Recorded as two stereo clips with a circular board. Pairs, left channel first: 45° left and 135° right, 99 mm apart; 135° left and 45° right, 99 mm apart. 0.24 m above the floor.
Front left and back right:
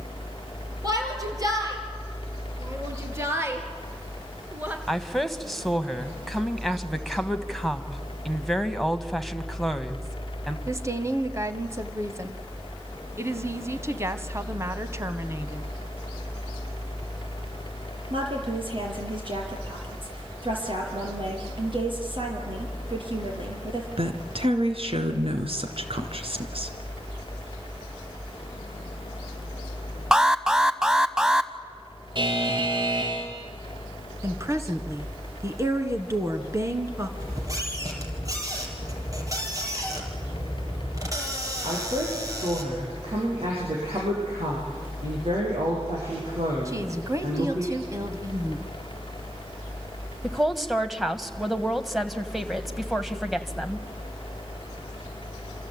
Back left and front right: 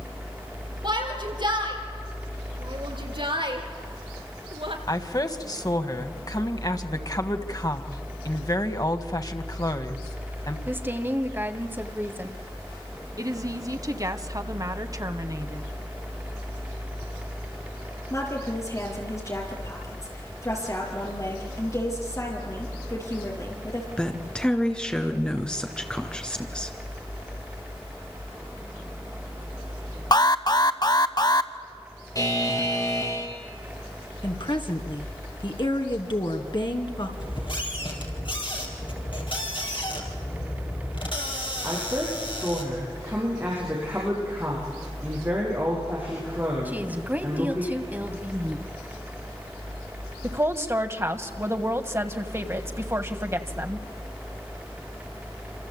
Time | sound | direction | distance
0.8 | a shout | 85° right | 6 m
4.9 | a woman speaking | 135° left | 1.6 m
10.7 | a woman speaking | 100° right | 1.5 m
13.2 | a woman speaking | 85° right | 1.4 m
18.1 | a woman speaking | 165° right | 6.5 m
24.0 | a woman speaking | 145° right | 2.5 m
30.1 | an alarm | 145° left | 1.0 m
32.1 | a buzzer | 170° right | 4 m
34.2 | a woman speaking | 170° left | 3 m
37.2 | a squeak | 170° left | 4.5 m
41.6 | a woman speaking | 115° right | 9.5 m
46.6 | a woman speaking | 105° right | 1.9 m
50.2 | a woman speaking | 50° right | 1.5 m